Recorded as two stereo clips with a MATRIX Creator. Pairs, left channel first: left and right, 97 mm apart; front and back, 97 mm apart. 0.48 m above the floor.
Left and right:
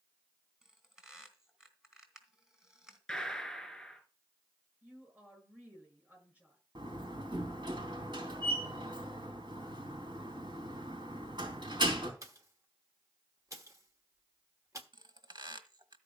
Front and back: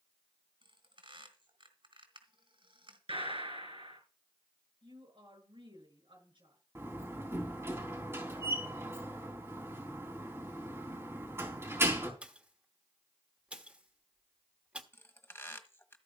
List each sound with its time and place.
0.6 s a squeak: 175° right, 2.5 m
3.1 s a gunshot: 175° left, 4 m
4.8 s a woman speaking: 165° right, 5.5 m
6.8 s a door slam: 120° right, 3.5 m
12.2 s a pop: 110° right, 1.2 m
14.9 s a squeak: 60° right, 1.3 m